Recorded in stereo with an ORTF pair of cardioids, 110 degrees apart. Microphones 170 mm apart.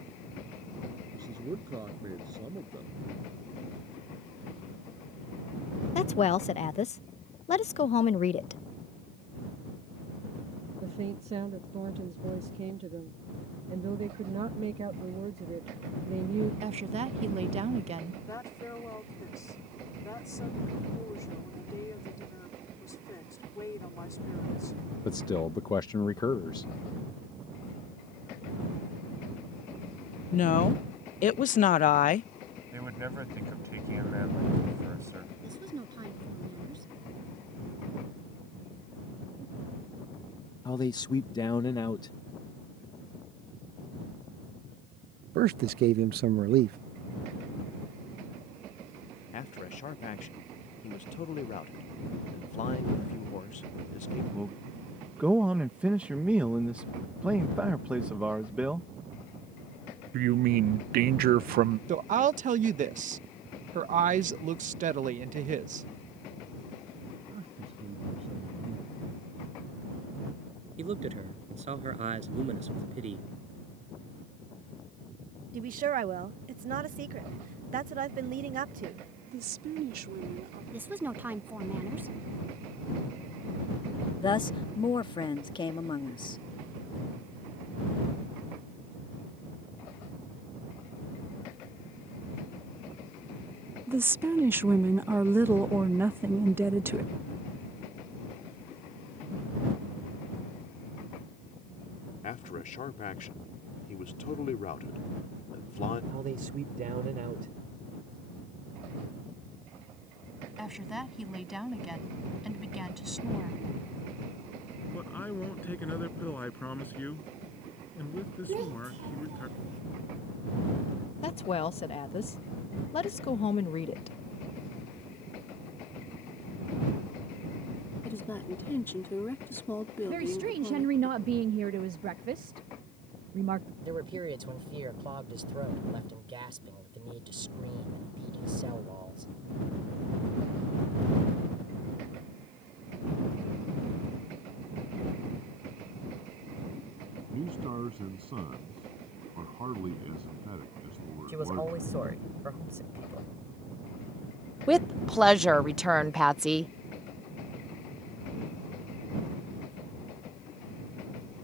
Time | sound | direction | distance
1.1 | a man speaking | 20° right | ?
6.0 | a woman speaking | 40° left | ?
10.8 | a woman speaking | 40° right | ?
16.6 | a woman speaking | 40° right | ?
18.2 | a woman speaking | 20° left | ?
25.1 | a man speaking | 25° left | ?
30.3 | a woman speaking | 50° left | ?
32.7 | a man speaking | 15° right | ?
35.4 | a woman speaking | 25° right | ?
40.6 | a man speaking | 25° left | ?
45.4 | a man speaking | 70° right | ?
49.3 | a man speaking | 50° left | ?
54.3 | a man speaking | 10° right | ?
60.1 | a man speaking | 65° right | ?
61.9 | a woman speaking | 50° right | ?
67.3 | a man speaking | 40° right | ?
70.8 | a man speaking | 40° right | ?
75.5 | a woman speaking | 60° right | ?
79.3 | a woman speaking | 65° right | ?
80.7 | a woman speaking | 10° right | ?
84.2 | a woman speaking | 25° left | ?
93.9 | a woman speaking | 15° right | ?
102.2 | a man speaking | 50° left | ?
106.1 | a man speaking | 55° right | ?
110.6 | a woman speaking | straight ahead | ?
114.9 | a man speaking | 10° left | ?
118.5 | a child speaking | 45° right | ?
121.2 | a woman speaking | 35° left | ?
128.0 | a woman speaking | 10° left | ?
130.1 | a woman speaking | 60° right | ?
133.8 | a man speaking | 30° right | ?
147.3 | a man speaking | 35° right | ?
151.3 | a man speaking | 15° right | ?
154.7 | a woman speaking | 5° right | ?